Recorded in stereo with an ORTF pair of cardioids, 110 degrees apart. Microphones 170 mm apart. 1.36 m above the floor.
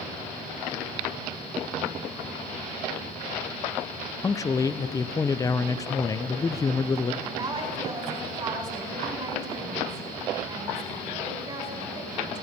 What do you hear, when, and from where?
4.2 s a man speaking: 20° left, 0.5 m
7.2 s a woman speaking: 25° right, 4 m